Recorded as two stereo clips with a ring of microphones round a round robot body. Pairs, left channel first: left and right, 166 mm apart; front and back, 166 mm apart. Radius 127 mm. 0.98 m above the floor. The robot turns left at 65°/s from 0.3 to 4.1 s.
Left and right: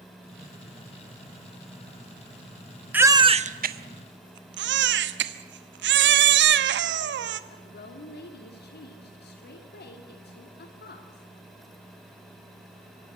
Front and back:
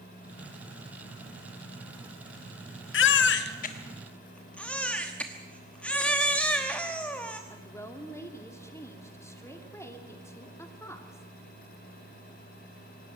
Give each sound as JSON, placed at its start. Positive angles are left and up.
{"t": 2.9, "sound": "a baby crying", "azimuth_deg": -10, "distance_m": 0.9}
{"t": 7.5, "sound": "a woman speaking", "azimuth_deg": 75, "distance_m": 2.5}